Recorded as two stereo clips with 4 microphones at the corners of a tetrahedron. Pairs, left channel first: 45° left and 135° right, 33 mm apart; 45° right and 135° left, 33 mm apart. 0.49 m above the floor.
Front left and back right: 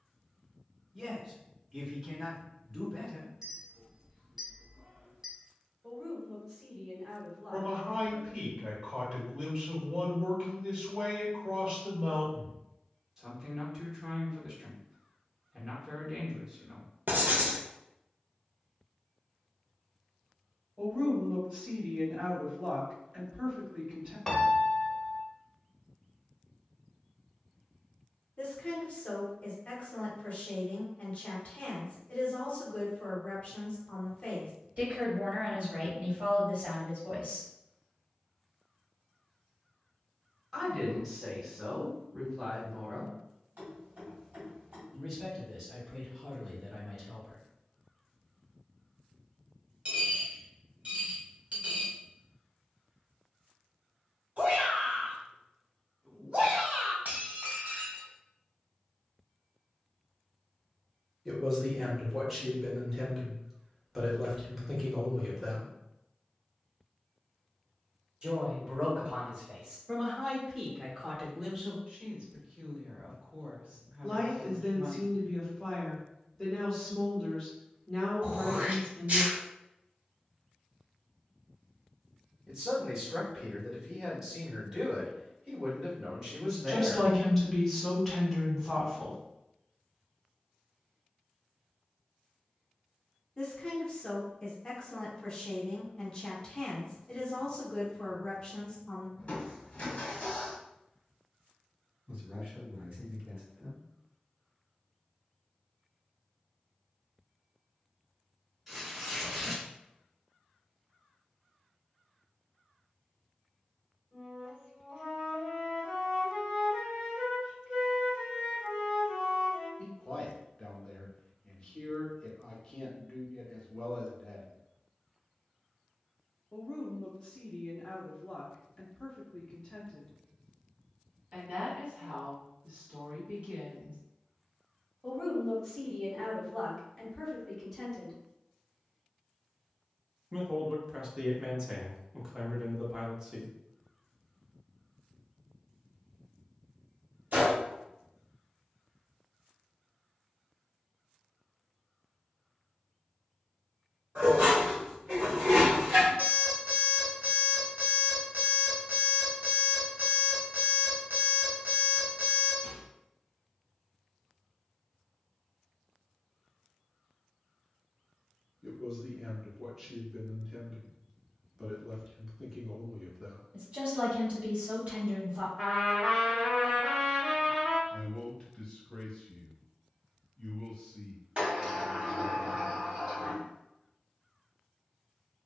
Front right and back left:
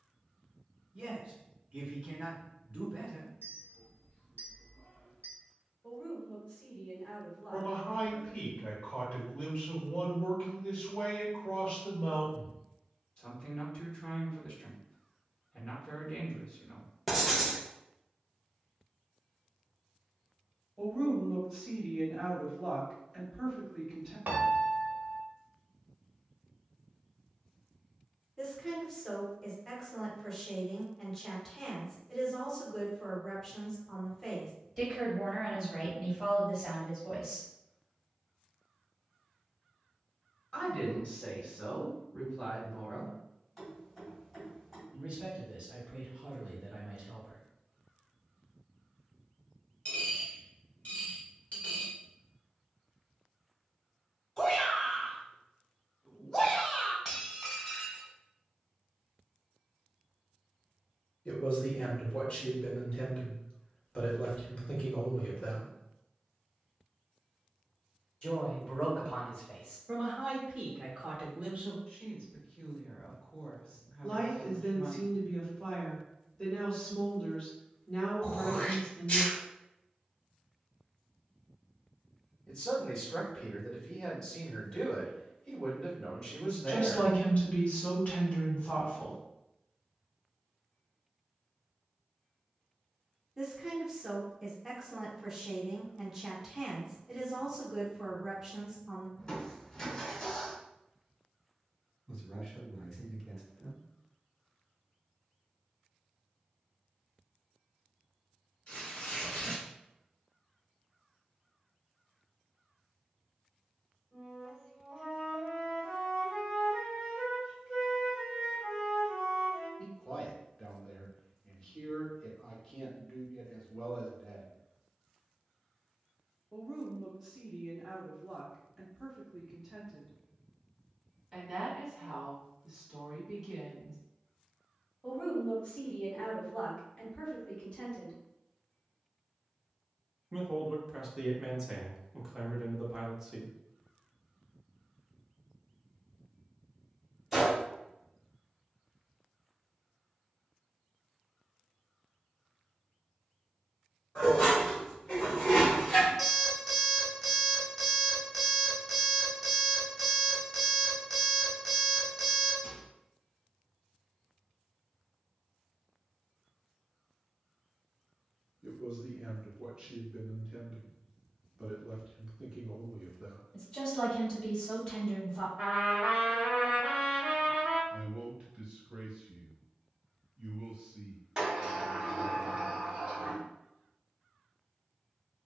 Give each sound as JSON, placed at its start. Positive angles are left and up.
{"t": 0.9, "sound": "a man speaking", "azimuth_deg": 165, "distance_m": 1.3}
{"t": 3.4, "sound": "a clink", "azimuth_deg": -65, "distance_m": 1.4}
{"t": 5.8, "sound": "a woman speaking", "azimuth_deg": -75, "distance_m": 1.4}
{"t": 7.5, "sound": "a man speaking", "azimuth_deg": -90, "distance_m": 1.5}
{"t": 13.2, "sound": "a man speaking", "azimuth_deg": -75, "distance_m": 1.0}
{"t": 17.1, "sound": "writing", "azimuth_deg": -130, "distance_m": 0.6}
{"t": 20.8, "sound": "a woman speaking", "azimuth_deg": -125, "distance_m": 1.9}
{"t": 24.3, "sound": "a piano", "azimuth_deg": 120, "distance_m": 0.5}
{"t": 28.4, "sound": "a woman speaking", "azimuth_deg": 35, "distance_m": 1.0}
{"t": 34.8, "sound": "a woman speaking", "azimuth_deg": -125, "distance_m": 1.9}
{"t": 40.5, "sound": "a woman speaking", "azimuth_deg": -55, "distance_m": 1.2}
{"t": 43.6, "sound": "keys jangling", "azimuth_deg": -130, "distance_m": 1.7}
{"t": 44.9, "sound": "a man speaking", "azimuth_deg": 165, "distance_m": 1.4}
{"t": 49.9, "sound": "a dropped coin", "azimuth_deg": -85, "distance_m": 1.3}
{"t": 54.4, "sound": "a shout", "azimuth_deg": -110, "distance_m": 1.6}
{"t": 57.0, "sound": "dishes clattering", "azimuth_deg": -130, "distance_m": 1.7}
{"t": 61.2, "sound": "a man speaking", "azimuth_deg": -55, "distance_m": 1.0}
{"t": 68.2, "sound": "a man speaking", "azimuth_deg": -95, "distance_m": 1.7}
{"t": 69.9, "sound": "a man speaking", "azimuth_deg": 155, "distance_m": 1.1}
{"t": 71.9, "sound": "a woman speaking", "azimuth_deg": -95, "distance_m": 1.6}
{"t": 74.0, "sound": "a woman speaking", "azimuth_deg": -20, "distance_m": 1.0}
{"t": 78.2, "sound": "throat clearing", "azimuth_deg": -95, "distance_m": 0.9}
{"t": 82.5, "sound": "a man speaking", "azimuth_deg": -85, "distance_m": 1.6}
{"t": 86.4, "sound": "a woman speaking", "azimuth_deg": -35, "distance_m": 1.1}
{"t": 93.4, "sound": "a woman speaking", "azimuth_deg": 80, "distance_m": 0.8}
{"t": 99.2, "sound": "crushing", "azimuth_deg": 15, "distance_m": 1.0}
{"t": 102.1, "sound": "a man speaking", "azimuth_deg": -125, "distance_m": 1.9}
{"t": 108.7, "sound": "tearing paper", "azimuth_deg": -55, "distance_m": 1.5}
{"t": 114.1, "sound": "a flute", "azimuth_deg": -125, "distance_m": 2.0}
{"t": 119.8, "sound": "a man speaking", "azimuth_deg": 0, "distance_m": 0.8}
{"t": 126.5, "sound": "a woman speaking", "azimuth_deg": 50, "distance_m": 0.7}
{"t": 131.3, "sound": "a woman speaking", "azimuth_deg": -145, "distance_m": 1.6}
{"t": 135.0, "sound": "a woman speaking", "azimuth_deg": -40, "distance_m": 1.2}
{"t": 140.3, "sound": "a man speaking", "azimuth_deg": -170, "distance_m": 0.7}
{"t": 147.3, "sound": "a gunshot", "azimuth_deg": -135, "distance_m": 1.5}
{"t": 154.2, "sound": "dishes clattering", "azimuth_deg": -95, "distance_m": 1.4}
{"t": 156.2, "sound": "an alarm clock", "azimuth_deg": -130, "distance_m": 1.6}
{"t": 162.6, "sound": "a microwave", "azimuth_deg": -120, "distance_m": 1.2}
{"t": 168.6, "sound": "a man speaking", "azimuth_deg": 150, "distance_m": 0.7}
{"t": 173.5, "sound": "a woman speaking", "azimuth_deg": -105, "distance_m": 1.4}
{"t": 175.6, "sound": "a trumpet", "azimuth_deg": 150, "distance_m": 1.1}
{"t": 177.9, "sound": "a man speaking", "azimuth_deg": 105, "distance_m": 1.0}
{"t": 181.4, "sound": "a sliding door", "azimuth_deg": -170, "distance_m": 1.4}